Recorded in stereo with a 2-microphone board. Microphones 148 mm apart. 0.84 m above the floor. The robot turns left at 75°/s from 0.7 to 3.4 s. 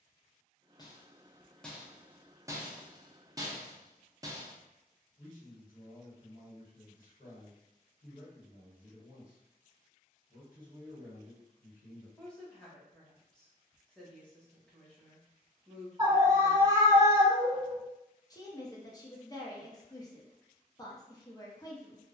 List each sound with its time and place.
0.8 s a rattle: 25° left (ahead or behind), 0.5 m; by 4.5 s 25° right (ahead or behind), 0.5 m
5.2 s a man speaking: 65° left (ahead or behind), 1.4 m
12.2 s a woman speaking: 5° left (ahead or behind), 1.1 m
16.0 s a scream: 20° right (ahead or behind), 0.6 m
18.3 s a woman speaking: 25° left (ahead or behind), 0.6 m